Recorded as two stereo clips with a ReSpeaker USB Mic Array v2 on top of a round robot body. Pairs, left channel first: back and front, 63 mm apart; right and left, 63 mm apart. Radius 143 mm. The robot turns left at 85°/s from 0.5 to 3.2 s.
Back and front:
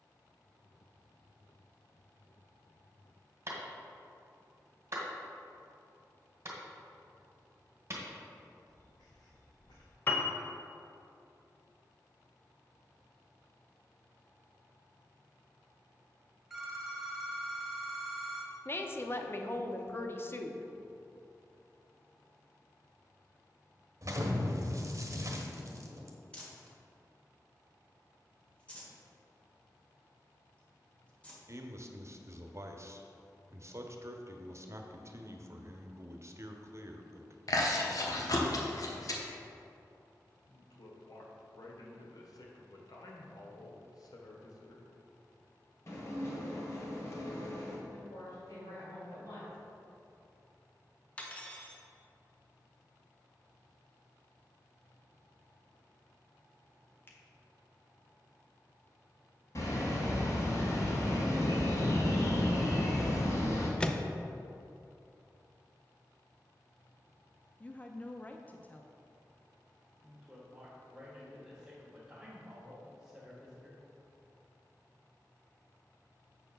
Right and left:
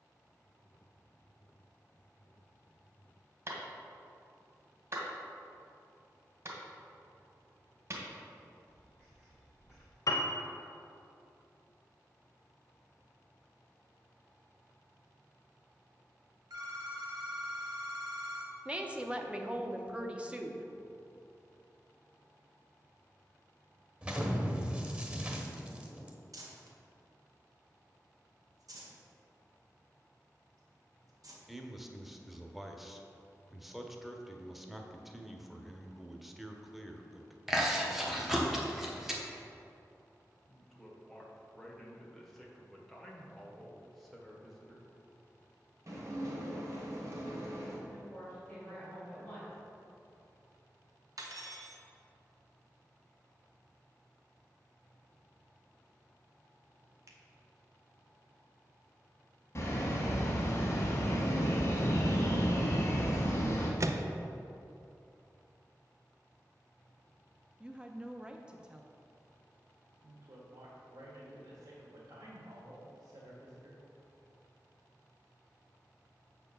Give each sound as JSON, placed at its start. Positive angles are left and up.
{"t": 3.5, "sound": "a clap", "azimuth_deg": 50, "distance_m": 1.8}
{"t": 8.4, "sound": "footsteps", "azimuth_deg": -175, "distance_m": 3.0}
{"t": 10.1, "sound": "a piano", "azimuth_deg": -120, "distance_m": 0.8}
{"t": 16.5, "sound": "a phone ringing", "azimuth_deg": 85, "distance_m": 2.0}
{"t": 18.6, "sound": "a woman speaking", "azimuth_deg": 155, "distance_m": 1.0}
{"t": 24.0, "sound": "an explosion", "azimuth_deg": 25, "distance_m": 1.2}
{"t": 26.3, "sound": "crumpling", "azimuth_deg": 110, "distance_m": 1.8}
{"t": 31.5, "sound": "a man speaking", "azimuth_deg": 5, "distance_m": 1.1}
{"t": 37.5, "sound": "chewing", "azimuth_deg": 175, "distance_m": 1.4}
{"t": 40.5, "sound": "a man speaking", "azimuth_deg": -175, "distance_m": 1.7}
{"t": 45.9, "sound": "dishes clattering", "azimuth_deg": 130, "distance_m": 1.9}
{"t": 47.9, "sound": "a woman speaking", "azimuth_deg": -175, "distance_m": 3.0}
{"t": 51.2, "sound": "cutlery clinking", "azimuth_deg": 110, "distance_m": 1.2}
{"t": 57.1, "sound": "a finger snap", "azimuth_deg": 125, "distance_m": 1.4}
{"t": 59.5, "sound": "a bird", "azimuth_deg": -140, "distance_m": 1.6}
{"t": 63.8, "sound": "a microwave", "azimuth_deg": 105, "distance_m": 0.7}
{"t": 67.6, "sound": "a woman speaking", "azimuth_deg": 150, "distance_m": 0.7}
{"t": 70.0, "sound": "a man speaking", "azimuth_deg": 80, "distance_m": 1.6}